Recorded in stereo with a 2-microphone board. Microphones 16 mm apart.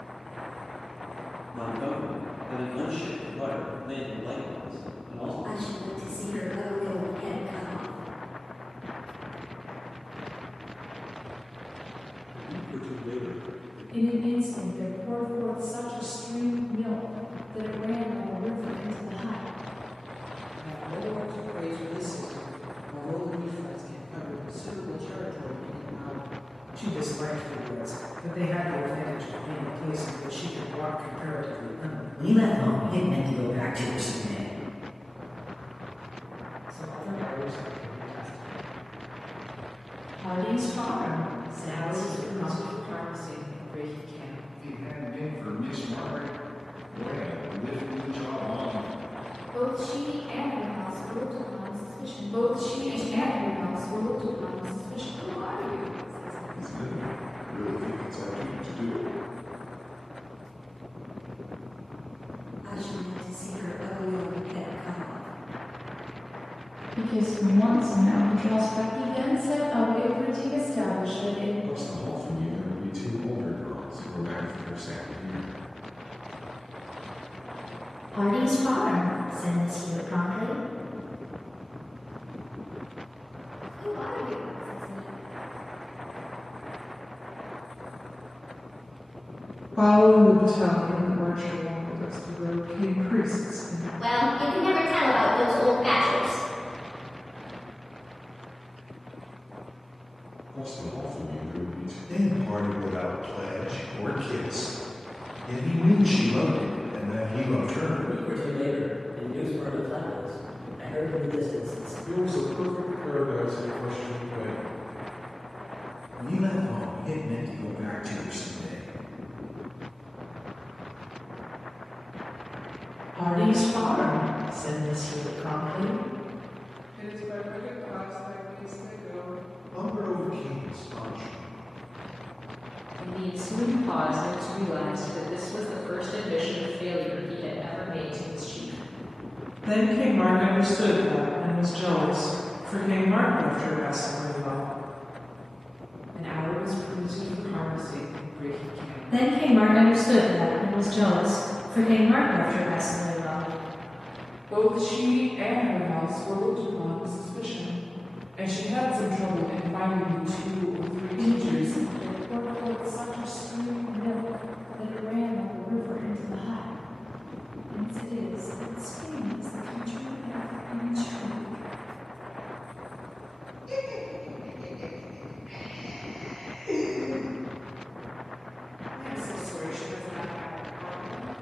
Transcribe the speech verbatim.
Montgomery had an unshaped rudder made likewise, and also I should like to see her go go head cut off. In an instant there poured forth such a stream of milk that it ran like a river into the hut. I have no right to praise for this sister, although the Nephites can cover considerable territory in an hour. She disliked the words, but they had the advantage of being a place in which she could walk comparatively unknown. We left home, he meant to go back to her someday. Some other matters are fantastic. Hardy's farm. Sally's the constant pharmacy in Brady Camp. If it hadn't been for Miss Margaret, well, lifting the job on. Both she and her house were looked upon suspicion. Both she and her house were looked upon suspicion. Who are you? It's good. I really think it's our duty to do it. I should like to see her ugly old head cut off. He kissed me once, and now he draws back again, said, "Oh, it would take establishment in." What's the whole from you? There will be two older girls who are married for their second year. Hardy's farm. Send this here promptly. Who are you? Following the battalion that marched along the dusty road came priests. Well, you can never tell about those old bachelors. What's the whole from you? There would be two. They parted without pledge or kiss. Yet he knew she loved him, and that he loved her. A week or two later, in news part of the flatlands, I heard in the distance. It was a perfect paradise in a questioning way. When you left home, it meant to go back to her someday. Hardy's farm. Send this here promptly. It is by rugged paths like these they go. Lumber overcame his punch. He soon paused to realize that this was the first admission of failure he had ever made to his chief. Then King Mark understood that and was jealous, for King Mark loved her massively well. An hour was produced for pharmacy in Brady Camp. Then King Mark understood that and was jealous, for King Mark loved her massively well. Both she and her house were looked upon with suspicion, and she had some trouble in finding the two or three teachers that poured forth such a stream of milk that it ran like a river into the hut. Hence it is that Spain is the country of African trade.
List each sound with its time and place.
1.5 s a man speaking: 30° right (ahead or behind), 1.3 m
5.4 s a woman speaking: 30° left (ahead or behind), 1.7 m
12.3 s a man speaking: 25° left (ahead or behind), 1.1 m
13.9 s a woman speaking: 25° left (ahead or behind), 1.3 m
20.6 s a woman speaking: 10° right (ahead or behind), 1.4 m
26.8 s a man speaking: 15° left (ahead or behind), 1.1 m
32.2 s a man speaking: 5° right (ahead or behind), 1.7 m
36.7 s a man speaking: 15° right (ahead or behind), 1.3 m
40.2 s a woman speaking: 20° right (ahead or behind), 1.2 m
41.6 s a woman speaking: 30° right (ahead or behind), 1.3 m
44.5 s a man speaking: 15° left (ahead or behind), 1.2 m
49.5 s a woman speaking: 20° right (ahead or behind), 1.5 m
52.3 s a woman speaking: 20° left (ahead or behind), 1.2 m
55.2 s a woman speaking: 35° right (ahead or behind), 1.2 m
56.5 s a man speaking: 25° left (ahead or behind), 1.3 m
62.6 s a woman speaking: 25° left (ahead or behind), 1.5 m
67.0 s a woman speaking: 5° right (ahead or behind), 1.3 m
68.9 s a woman speaking: 30° left (ahead or behind), 1.3 m
71.6 s a man speaking: 20° right (ahead or behind), 1.3 m
78.1 s a woman speaking: centre (ahead or behind), 1.6 m
83.8 s a woman speaking: 25° right (ahead or behind), 1.5 m
89.8 s a woman speaking: 10° right (ahead or behind), 1.8 m
94.0 s a woman speaking: 10° left (ahead or behind), 1.1 m
100.5 s a man speaking: 25° left (ahead or behind), 1.8 m
102.1 s a man speaking: 10° left (ahead or behind), 1.2 m
107.9 s a man speaking: 40° left (ahead or behind), 1.6 m
112.0 s a man speaking: 40° left (ahead or behind), 1.6 m
116.2 s a man speaking: 25° right (ahead or behind), 1.1 m
123.1 s a woman speaking: 25° left (ahead or behind), 2.0 m
127.0 s a woman speaking: 30° right (ahead or behind), 1.2 m
129.7 s a man speaking: 45° left (ahead or behind), 1.8 m
133.0 s a woman speaking: 10° right (ahead or behind), 1.2 m
139.7 s a woman speaking: 15° right (ahead or behind), 1.2 m
146.2 s a woman speaking: 35° right (ahead or behind), 1.5 m
149.1 s a woman speaking: 30° left (ahead or behind), 1.5 m
154.5 s a woman speaking: 45° right (ahead or behind), 1.7 m
161.2 s a woman speaking: 15° left (ahead or behind), 1.2 m
167.7 s a woman speaking: 5° right (ahead or behind), 1.0 m
173.7 s laughter: 15° right (ahead or behind), 1.7 m
179.0 s a woman speaking: 35° right (ahead or behind), 1.3 m